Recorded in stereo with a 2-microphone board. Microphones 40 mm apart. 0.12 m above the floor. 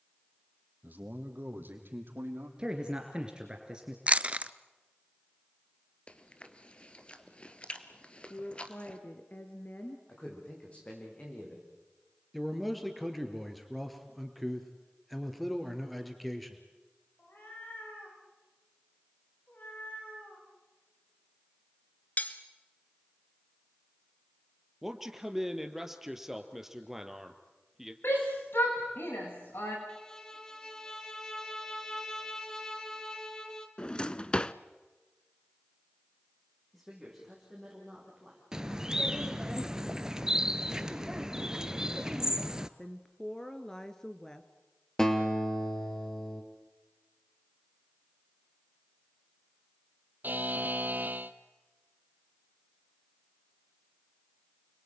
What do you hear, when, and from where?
0.8 s a man speaking: 50° right (ahead or behind), 3.5 m; by 2.5 s 70° right (ahead or behind), 4.5 m
2.6 s a man speaking: 25° right (ahead or behind), 2 m
4.1 s chewing: 35° right (ahead or behind), 0.5 m
6.1 s chewing: 30° left (ahead or behind), 1.5 m
8.3 s a woman speaking: 45° left (ahead or behind), 2.5 m
10.1 s a man speaking: 30° left (ahead or behind), 8.5 m
12.3 s a man speaking: 5° left (ahead or behind), 3 m
17.2 s a cat meowing: 50° left (ahead or behind), 9 m
22.2 s cutlery clinking: 45° left (ahead or behind), 1.2 m
24.8 s a man speaking: 10° right (ahead or behind), 2.5 m
28.0 s a shout: 75° left (ahead or behind), 9.5 m
29.9 s a violin: 20° left (ahead or behind), 1.8 m
33.8 s a drawer: 25° left (ahead or behind), 0.6 m
36.7 s a woman speaking: centre (ahead or behind), 8.5 m
38.5 s a bird: 15° right (ahead or behind), 0.9 m
42.8 s a woman speaking: 15° left (ahead or behind), 1.6 m
45.0 s a guitar: 20° left (ahead or behind), 2.5 m
50.2 s a buzzer: 55° right (ahead or behind), 0.9 m